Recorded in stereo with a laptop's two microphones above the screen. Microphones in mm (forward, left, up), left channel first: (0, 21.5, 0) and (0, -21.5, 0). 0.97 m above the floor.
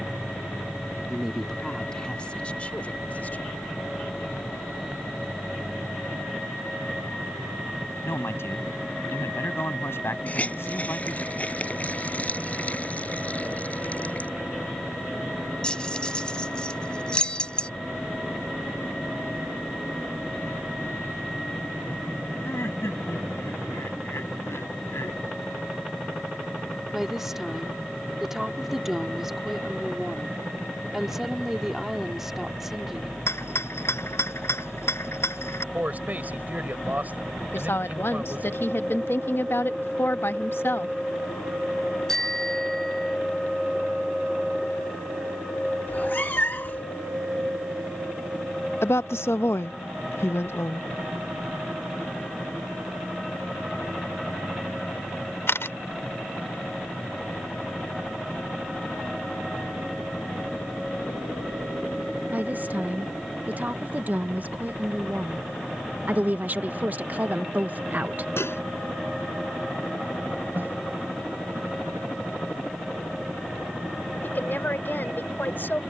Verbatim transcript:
You may be proud to have such children, Missus Jones. No, my dear. You had better go on horseback because it seems like you're joking. By this time, the top of the dome was quite under water, and suddenly the island stopped sinking. Poor Space, he feared he had lost them. He saw at once that he had been thinking about it before by himself. About the Savoy, he went on. By this time, the top of the dome was quite under water. I believe I shall be forced to cull them both out. You can never again be quite so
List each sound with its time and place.
1.1 s a woman speaking: 5° right (ahead or behind); by 3.7 s 40° left (ahead or behind)
8.0 s a man speaking: 65° left (ahead or behind)
10.3 s a hiss: 35° left (ahead or behind)
15.6 s keys jangling: 20° left (ahead or behind)
22.4 s laughter: 75° left (ahead or behind)
26.9 s a woman speaking: 10° right (ahead or behind)
33.3 s a rattle: 75° left (ahead or behind)
35.7 s a man speaking: 40° right (ahead or behind)
37.5 s a woman speaking: 60° left (ahead or behind)
42.1 s a bicycle bell: 10° left (ahead or behind)
45.9 s a cat meowing: 45° left (ahead or behind)
48.8 s a woman speaking: 70° left (ahead or behind)
55.5 s a camera shutter: 65° left (ahead or behind)
62.3 s a woman speaking: 40° right (ahead or behind)
66.1 s a woman speaking: 40° right (ahead or behind)
68.4 s dishes clattering: 70° left (ahead or behind)
70.6 s a snare drum: 45° right (ahead or behind)
74.2 s a woman speaking: 50° left (ahead or behind)